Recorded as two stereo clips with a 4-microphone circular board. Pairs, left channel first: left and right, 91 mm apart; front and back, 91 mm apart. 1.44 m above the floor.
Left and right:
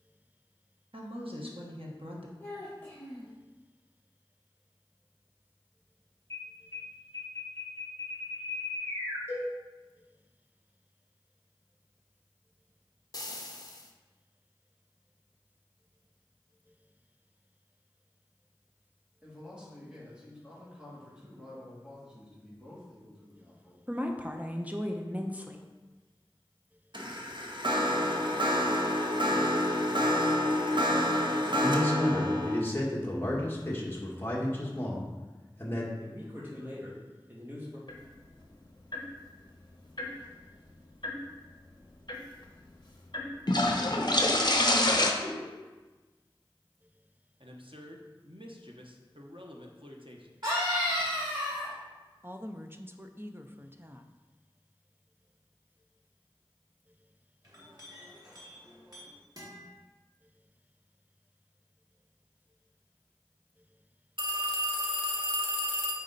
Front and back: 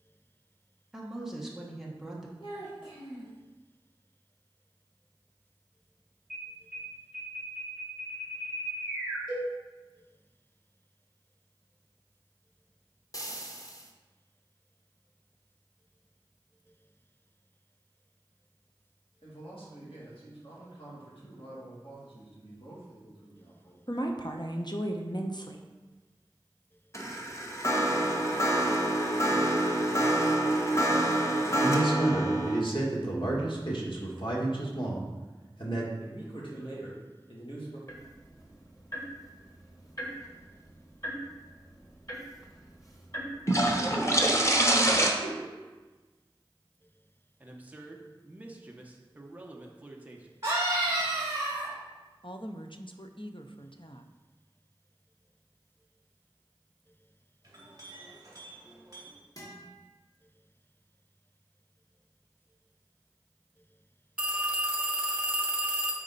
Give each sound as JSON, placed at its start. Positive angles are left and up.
{"t": 0.9, "sound": "a woman speaking", "azimuth_deg": -95, "distance_m": 1.3}
{"t": 2.4, "sound": "a child speaking", "azimuth_deg": 25, "distance_m": 1.4}
{"t": 6.3, "sound": "an alarm", "azimuth_deg": -95, "distance_m": 3.5}
{"t": 9.3, "sound": "a cowbell", "azimuth_deg": -30, "distance_m": 2.5}
{"t": 13.1, "sound": "frying", "azimuth_deg": 50, "distance_m": 0.8}
{"t": 19.2, "sound": "a man speaking", "azimuth_deg": -10, "distance_m": 2.5}
{"t": 23.9, "sound": "a woman speaking", "azimuth_deg": -20, "distance_m": 0.6}
{"t": 26.9, "sound": "a chime", "azimuth_deg": -60, "distance_m": 0.9}
{"t": 31.6, "sound": "a man speaking", "azimuth_deg": 25, "distance_m": 1.6}
{"t": 36.0, "sound": "a man speaking", "azimuth_deg": -25, "distance_m": 2.5}
{"t": 37.9, "sound": "ticking", "azimuth_deg": 50, "distance_m": 1.1}
{"t": 43.5, "sound": "a toilet flushing", "azimuth_deg": 55, "distance_m": 0.8}
{"t": 45.2, "sound": "a giggle", "azimuth_deg": 0, "distance_m": 3.0}
{"t": 47.4, "sound": "a man speaking", "azimuth_deg": -105, "distance_m": 1.0}
{"t": 50.4, "sound": "a scream", "azimuth_deg": -125, "distance_m": 2.0}
{"t": 52.2, "sound": "a woman speaking", "azimuth_deg": -25, "distance_m": 0.6}
{"t": 57.4, "sound": "a clink", "azimuth_deg": -130, "distance_m": 2.5}
{"t": 59.4, "sound": "a guitar", "azimuth_deg": -45, "distance_m": 1.9}
{"t": 64.2, "sound": "a phone ringing", "azimuth_deg": -105, "distance_m": 1.0}